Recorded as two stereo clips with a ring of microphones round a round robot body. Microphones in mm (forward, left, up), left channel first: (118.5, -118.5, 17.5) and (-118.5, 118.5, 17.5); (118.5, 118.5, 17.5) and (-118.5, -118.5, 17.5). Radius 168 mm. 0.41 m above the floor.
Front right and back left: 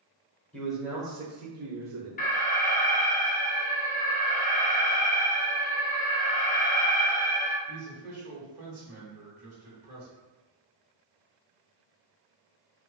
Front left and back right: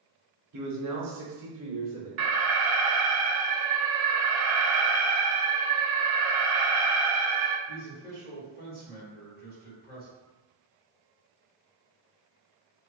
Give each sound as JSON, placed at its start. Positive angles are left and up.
{"t": 0.5, "sound": "a man speaking", "azimuth_deg": -130, "distance_m": 1.0}
{"t": 2.2, "sound": "an alarm", "azimuth_deg": -105, "distance_m": 0.6}
{"t": 7.7, "sound": "a man speaking", "azimuth_deg": 105, "distance_m": 1.6}